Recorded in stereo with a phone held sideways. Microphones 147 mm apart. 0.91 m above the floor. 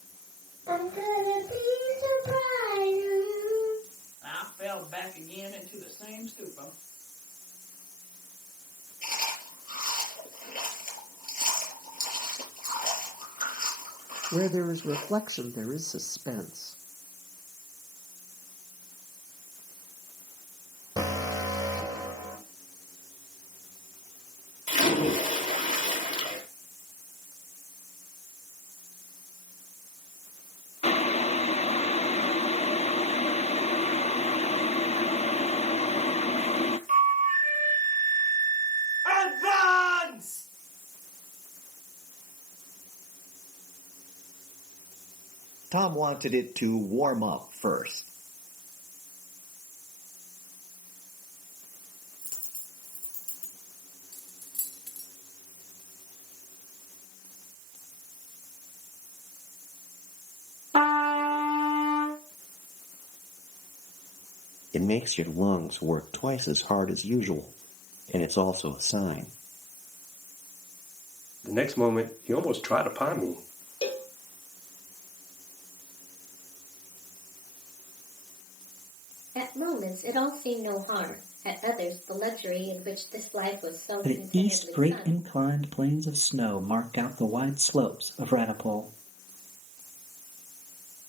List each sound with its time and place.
0.7 s singing: 30° right (ahead or behind), 5 m
4.2 s a woman speaking: 5° left (ahead or behind), 7 m
9.0 s chewing: 75° left (ahead or behind), 6 m
14.3 s a man speaking: 25° right (ahead or behind), 0.7 m
21.0 s an alarm: 25° right (ahead or behind), 4.5 m
24.7 s a splash: 60° left (ahead or behind), 2.5 m
30.8 s boiling: 50° left (ahead or behind), 0.5 m
36.9 s a flute: 65° right (ahead or behind), 0.6 m
39.0 s a shout: 5° right (ahead or behind), 3.5 m
45.7 s a man speaking: 60° right (ahead or behind), 0.9 m
52.2 s a dropped coin: 70° left (ahead or behind), 3.5 m
54.1 s keys jangling: centre (ahead or behind), 1.1 m
60.7 s a trumpet: 40° right (ahead or behind), 3 m
64.7 s a man speaking: 50° left (ahead or behind), 0.7 m
71.4 s a man speaking: 5° right (ahead or behind), 1.7 m
73.8 s a cowbell: 40° left (ahead or behind), 1.0 m
79.3 s a woman speaking: 75° right (ahead or behind), 2.5 m
84.0 s a man speaking: 45° right (ahead or behind), 1.0 m